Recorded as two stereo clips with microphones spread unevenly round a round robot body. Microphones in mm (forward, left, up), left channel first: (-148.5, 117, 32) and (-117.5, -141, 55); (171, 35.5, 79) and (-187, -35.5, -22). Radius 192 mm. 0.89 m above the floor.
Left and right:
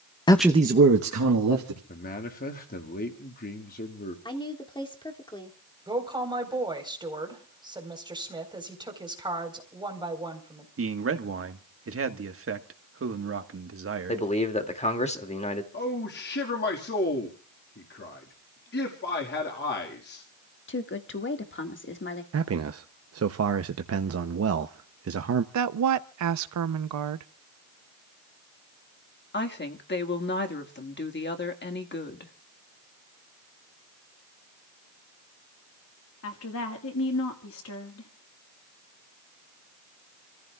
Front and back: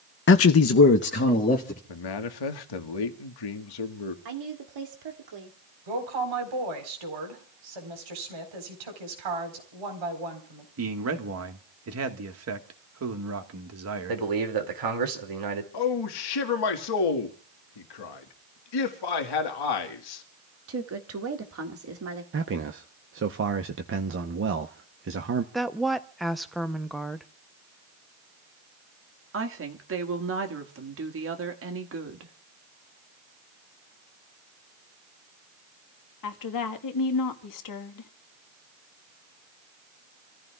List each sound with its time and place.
0.3 s a man speaking: 70° left, 0.6 m; by 1.8 s 65° right, 2 m
1.9 s a man speaking: 40° left, 1.4 m
4.2 s a woman speaking: 170° left, 2.5 m
5.9 s a woman speaking: 155° right, 4.5 m
10.8 s a man speaking: 120° right, 1.6 m
14.1 s a man speaking: 160° left, 2.5 m
15.7 s a man speaking: 45° left, 1.6 m
20.7 s a woman speaking: 140° left, 2.0 m
22.3 s a man speaking: 120° right, 0.8 m
25.5 s a woman speaking: 85° right, 0.6 m
29.3 s a woman speaking: 140° left, 1.8 m
36.2 s a woman speaking: 55° left, 1.6 m